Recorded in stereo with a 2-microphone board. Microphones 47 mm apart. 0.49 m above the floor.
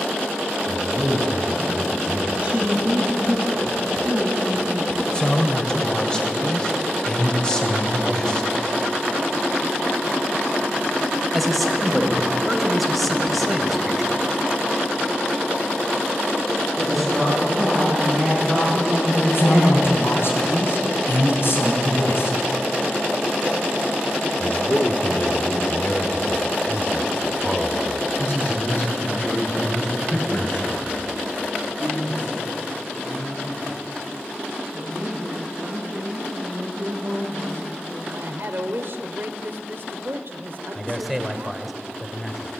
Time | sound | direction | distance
0.7 | a man speaking | 20° right (ahead or behind) | 4.5 m
2.3 | a woman speaking | 30° right (ahead or behind) | 3.5 m
5.1 | a man speaking | 20° left (ahead or behind) | 2.5 m
11.3 | a man speaking | centre (ahead or behind) | 2.5 m
16.8 | a woman speaking | 5° right (ahead or behind) | 7.5 m
19.3 | a man speaking | 65° left (ahead or behind) | 3.5 m
24.4 | a man speaking | 40° left (ahead or behind) | 1.7 m
28.2 | a man speaking | 50° left (ahead or behind) | 7 m
31.8 | a man speaking | 50° left (ahead or behind) | 7 m
34.7 | a woman speaking | 30° right (ahead or behind) | 9.5 m
38.1 | a woman speaking | 60° right (ahead or behind) | 1.5 m
40.8 | a man speaking | centre (ahead or behind) | 1.6 m